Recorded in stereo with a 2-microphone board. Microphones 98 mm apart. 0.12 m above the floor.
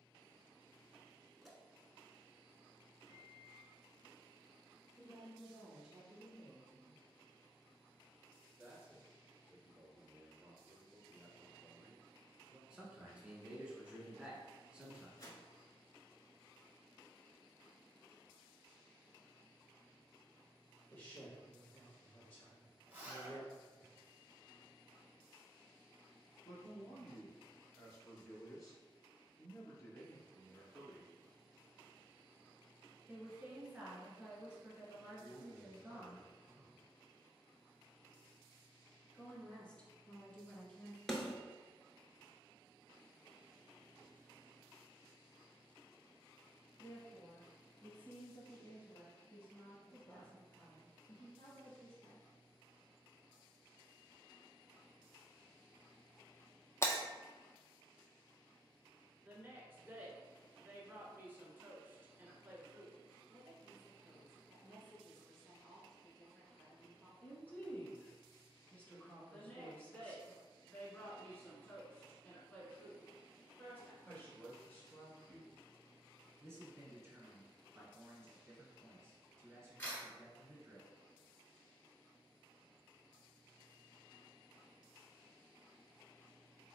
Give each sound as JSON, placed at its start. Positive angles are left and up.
{"t": 1.4, "sound": "a pop", "side_deg": 0, "distance_m": 0.9}
{"t": 3.1, "sound": "a microwave", "side_deg": 45, "distance_m": 1.5}
{"t": 5.0, "sound": "a woman speaking", "side_deg": -5, "distance_m": 1.3}
{"t": 8.6, "sound": "a man speaking", "side_deg": -20, "distance_m": 1.2}
{"t": 12.7, "sound": "a man speaking", "side_deg": -10, "distance_m": 1.2}
{"t": 15.2, "sound": "a whoosh", "side_deg": 40, "distance_m": 0.8}
{"t": 20.9, "sound": "a man speaking", "side_deg": 25, "distance_m": 1.8}
{"t": 22.9, "sound": "a zipper", "side_deg": -20, "distance_m": 1.1}
{"t": 26.4, "sound": "a man speaking", "side_deg": 35, "distance_m": 1.4}
{"t": 33.1, "sound": "a woman speaking", "side_deg": -15, "distance_m": 1.7}
{"t": 35.2, "sound": "a man speaking", "side_deg": -20, "distance_m": 1.7}
{"t": 39.1, "sound": "a woman speaking", "side_deg": 10, "distance_m": 1.1}
{"t": 41.1, "sound": "a snare drum", "side_deg": 5, "distance_m": 0.7}
{"t": 46.8, "sound": "a woman speaking", "side_deg": 25, "distance_m": 1.8}
{"t": 49.9, "sound": "a woman speaking", "side_deg": 45, "distance_m": 1.9}
{"t": 56.8, "sound": "breaking glass", "side_deg": 30, "distance_m": 0.5}
{"t": 59.2, "sound": "a woman speaking", "side_deg": -20, "distance_m": 1.2}
{"t": 63.3, "sound": "a woman speaking", "side_deg": 5, "distance_m": 1.0}
{"t": 67.2, "sound": "a woman speaking", "side_deg": 15, "distance_m": 1.1}
{"t": 69.3, "sound": "a woman speaking", "side_deg": 15, "distance_m": 1.1}
{"t": 74.0, "sound": "a man speaking", "side_deg": 20, "distance_m": 1.6}
{"t": 76.4, "sound": "a man speaking", "side_deg": -30, "distance_m": 1.7}
{"t": 79.8, "sound": "a camera shutter", "side_deg": 25, "distance_m": 1.9}